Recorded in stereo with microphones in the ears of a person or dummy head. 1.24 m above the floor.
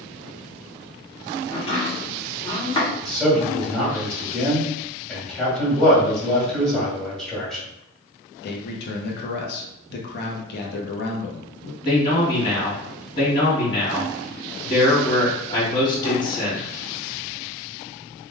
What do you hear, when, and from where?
1.5 s chopping: 25° left (ahead or behind), 0.9 m
3.0 s a man speaking: 5° left (ahead or behind), 1.5 m
8.4 s a man speaking: 60° left (ahead or behind), 0.6 m
11.8 s a man speaking: 25° left (ahead or behind), 1.2 m